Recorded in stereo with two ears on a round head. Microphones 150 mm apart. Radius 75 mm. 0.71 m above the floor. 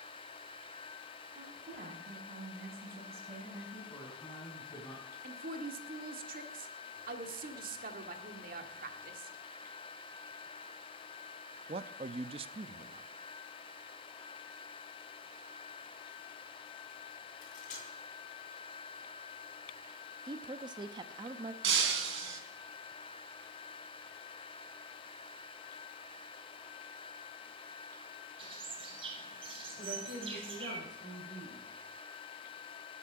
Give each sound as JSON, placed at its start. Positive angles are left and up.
{"t": 1.4, "sound": "a woman speaking", "side_deg": -35, "distance_m": 5.0}
{"t": 3.9, "sound": "a man speaking", "side_deg": 20, "distance_m": 5.0}
{"t": 5.2, "sound": "a woman speaking", "side_deg": -55, "distance_m": 1.6}
{"t": 11.7, "sound": "a man speaking", "side_deg": -35, "distance_m": 0.5}
{"t": 17.4, "sound": "cutlery clinking", "side_deg": 50, "distance_m": 5.0}
{"t": 20.3, "sound": "a woman speaking", "side_deg": -30, "distance_m": 0.7}
{"t": 21.6, "sound": "breaking glass", "side_deg": -85, "distance_m": 3.0}
{"t": 28.4, "sound": "a bird", "side_deg": -35, "distance_m": 4.0}
{"t": 29.8, "sound": "a woman speaking", "side_deg": -60, "distance_m": 3.5}